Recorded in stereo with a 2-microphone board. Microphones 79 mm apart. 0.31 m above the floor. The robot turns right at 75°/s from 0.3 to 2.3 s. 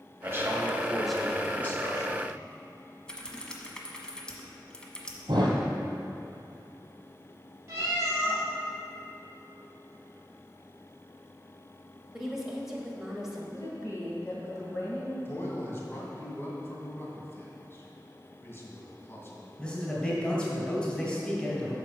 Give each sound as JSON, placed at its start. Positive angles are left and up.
{"t": 0.2, "sound": "a man speaking", "azimuth_deg": -60, "distance_m": 1.7}
{"t": 3.1, "sound": "typing on a keyboard", "side_deg": 10, "distance_m": 1.1}
{"t": 5.3, "sound": "a thud", "side_deg": -65, "distance_m": 2.0}
{"t": 7.7, "sound": "a cat meowing", "side_deg": -35, "distance_m": 3.5}
{"t": 12.1, "sound": "a woman speaking", "side_deg": -5, "distance_m": 1.7}
{"t": 13.5, "sound": "a woman speaking", "side_deg": 40, "distance_m": 2.5}
{"t": 15.2, "sound": "a man speaking", "side_deg": 30, "distance_m": 2.5}
{"t": 19.6, "sound": "a man speaking", "side_deg": 15, "distance_m": 1.8}